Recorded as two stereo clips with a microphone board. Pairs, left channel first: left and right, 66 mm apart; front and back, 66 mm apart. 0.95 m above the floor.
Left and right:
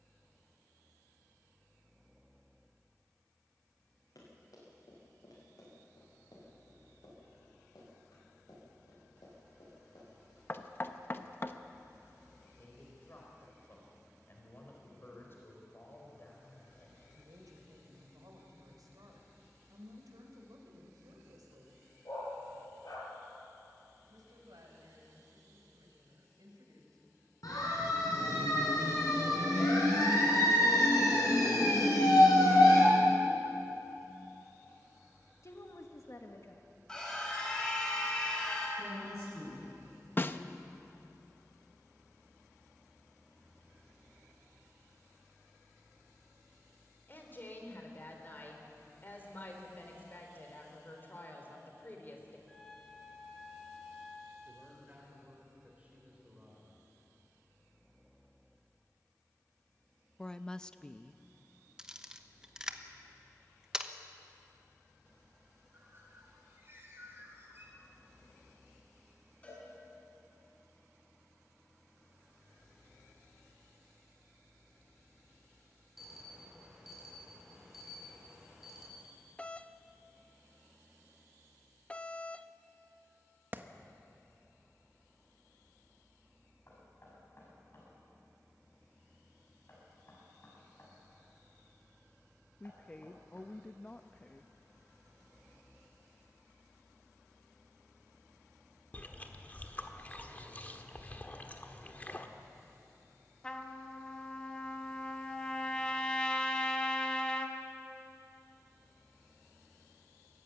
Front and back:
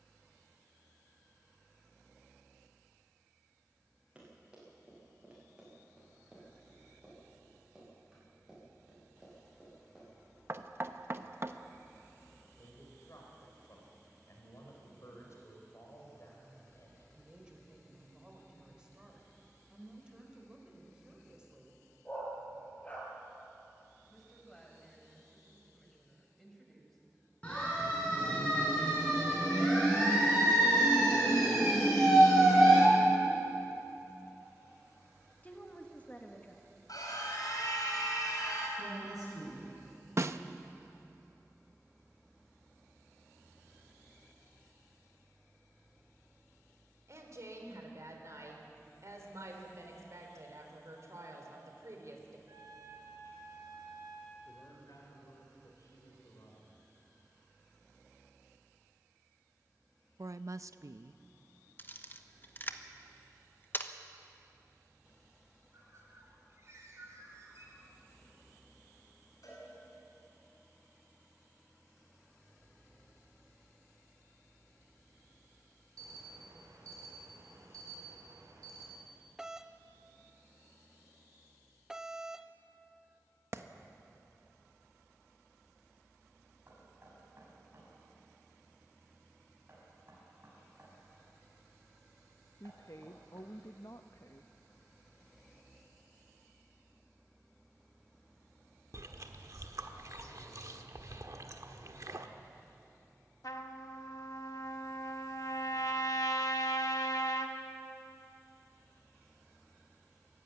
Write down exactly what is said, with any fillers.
It would drop the phone, and one of the birds would fall down the hole. The agent made an involuntary start, and then turned to look at him curiously. Mister Gladiator, this is the prisoner. Introduced. To whom was this letter addressed? Clarice Lee. Aunt Jane had a bad night, as might have been expected after her trials of the previous day. To learn afterwards that she was survived. For I must be. We paid or we did not pay.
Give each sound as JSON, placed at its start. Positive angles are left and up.
{"t": 4.2, "sound": "running footsteps", "azimuth_deg": 110, "distance_m": 10.0}
{"t": 10.5, "sound": "knocking", "azimuth_deg": 140, "distance_m": 0.9}
{"t": 12.6, "sound": "a man speaking", "azimuth_deg": 40, "distance_m": 4.5}
{"t": 17.1, "sound": "a woman speaking", "azimuth_deg": -105, "distance_m": 4.0}
{"t": 22.1, "sound": "a dog barking", "azimuth_deg": 70, "distance_m": 5.0}
{"t": 24.1, "sound": "a woman speaking", "azimuth_deg": -85, "distance_m": 4.5}
{"t": 27.4, "sound": "a siren", "azimuth_deg": 70, "distance_m": 8.0}
{"t": 35.4, "sound": "a woman speaking", "azimuth_deg": 60, "distance_m": 1.5}
{"t": 36.9, "sound": "a scream", "azimuth_deg": 10, "distance_m": 4.5}
{"t": 38.8, "sound": "a woman speaking", "azimuth_deg": -175, "distance_m": 9.0}
{"t": 40.2, "sound": "a snare drum", "azimuth_deg": 145, "distance_m": 0.7}
{"t": 47.1, "sound": "a woman speaking", "azimuth_deg": 145, "distance_m": 3.5}
{"t": 52.5, "sound": "a trumpet", "azimuth_deg": 175, "distance_m": 4.0}
{"t": 54.5, "sound": "a man speaking", "azimuth_deg": -20, "distance_m": 4.0}
{"t": 60.2, "sound": "a woman speaking", "azimuth_deg": 165, "distance_m": 0.6}
{"t": 61.8, "sound": "a camera shutter", "azimuth_deg": -20, "distance_m": 1.0}
{"t": 65.7, "sound": "a bird", "azimuth_deg": -140, "distance_m": 4.0}
{"t": 69.4, "sound": "a cowbell", "azimuth_deg": 30, "distance_m": 7.5}
{"t": 76.0, "sound": "an alarm", "azimuth_deg": -175, "distance_m": 4.0}
{"t": 79.4, "sound": "a doorbell", "azimuth_deg": 115, "distance_m": 0.6}
{"t": 83.5, "sound": "a clap", "azimuth_deg": -140, "distance_m": 1.1}
{"t": 86.7, "sound": "knocking", "azimuth_deg": 135, "distance_m": 6.5}
{"t": 92.6, "sound": "a woman speaking", "azimuth_deg": 20, "distance_m": 0.7}
{"t": 98.9, "sound": "chewing", "azimuth_deg": 150, "distance_m": 1.3}
{"t": 103.4, "sound": "a trumpet", "azimuth_deg": 15, "distance_m": 1.5}